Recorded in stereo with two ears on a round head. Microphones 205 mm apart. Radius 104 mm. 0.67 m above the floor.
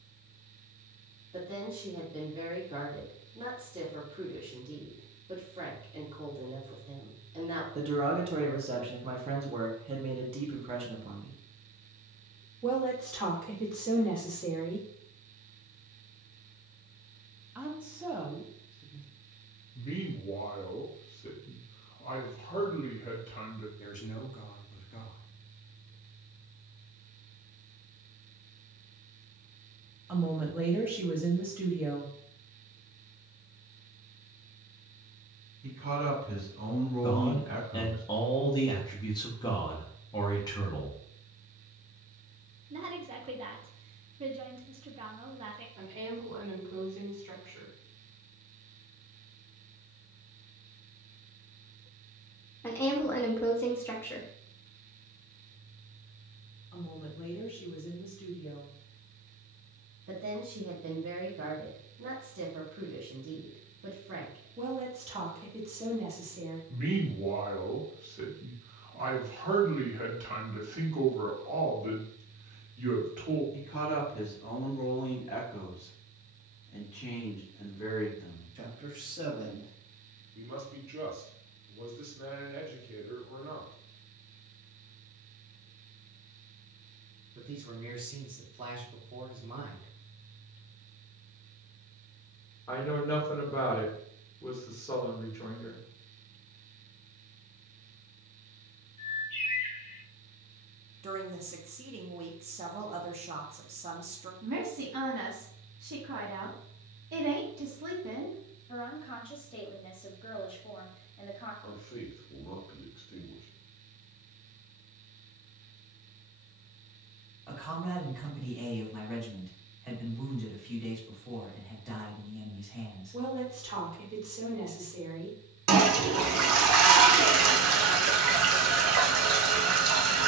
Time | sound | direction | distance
1.3 | a woman speaking | 25° right (ahead or behind) | 1.6 m
7.8 | a man speaking | 25° right (ahead or behind) | 0.7 m
12.6 | a woman speaking | 5° left (ahead or behind) | 1.0 m
17.6 | a woman speaking | 5° right (ahead or behind) | 0.6 m
19.8 | a man speaking | 30° left (ahead or behind) | 1.4 m
23.8 | a man speaking | 30° left (ahead or behind) | 0.6 m
30.1 | a woman speaking | 10° right (ahead or behind) | 0.9 m
35.6 | a man speaking | 45° right (ahead or behind) | 1.7 m
37.0 | a man speaking | 20° left (ahead or behind) | 0.6 m
42.7 | a woman speaking | 25° right (ahead or behind) | 0.6 m
45.8 | a woman speaking | 60° right (ahead or behind) | 1.3 m
52.6 | a woman speaking | 10° left (ahead or behind) | 0.6 m
56.7 | a woman speaking | 25° left (ahead or behind) | 0.8 m
60.1 | a woman speaking | 55° right (ahead or behind) | 0.9 m
64.6 | a woman speaking | 30° right (ahead or behind) | 1.2 m
66.7 | a man speaking | 35° right (ahead or behind) | 1.3 m
73.5 | a man speaking | 30° left (ahead or behind) | 1.3 m
78.5 | a man speaking | 20° right (ahead or behind) | 1.0 m
80.3 | a man speaking | 45° right (ahead or behind) | 1.2 m
87.3 | a man speaking | 20° right (ahead or behind) | 1.0 m
92.7 | a woman speaking | 10° left (ahead or behind) | 1.0 m
99.0 | a bird | 25° left (ahead or behind) | 1.8 m
101.0 | a woman speaking | 30° right (ahead or behind) | 0.6 m
104.4 | a woman speaking | 45° right (ahead or behind) | 1.1 m
108.7 | a woman speaking | 25° left (ahead or behind) | 0.9 m
111.6 | a man speaking | 15° left (ahead or behind) | 0.9 m
117.5 | a man speaking | centre (ahead or behind) | 1.4 m
123.1 | a woman speaking | 30° right (ahead or behind) | 1.8 m
125.7 | a toilet flushing | 70° right (ahead or behind) | 0.6 m